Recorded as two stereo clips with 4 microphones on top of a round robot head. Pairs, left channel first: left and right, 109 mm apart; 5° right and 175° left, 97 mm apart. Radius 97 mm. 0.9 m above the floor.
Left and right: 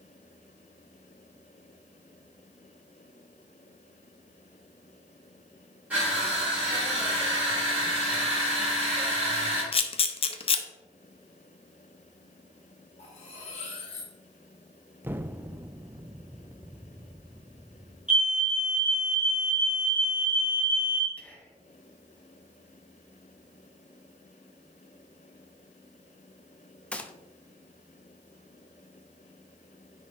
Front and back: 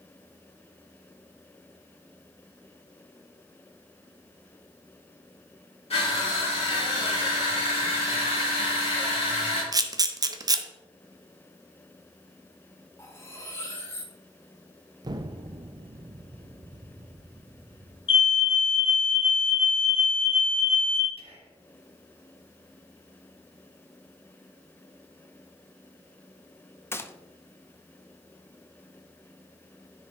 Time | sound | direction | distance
5.9 | crushing | 10° right | 3.5 m
9.7 | a camera shutter | 125° left | 0.8 m
13.0 | cutlery clinking | 60° left | 1.8 m
15.0 | an explosion | 160° right | 0.6 m
18.1 | a fire alarm | 10° right | 3.5 m
21.2 | whispering | 165° left | 2.5 m
26.9 | a gunshot | 25° left | 0.7 m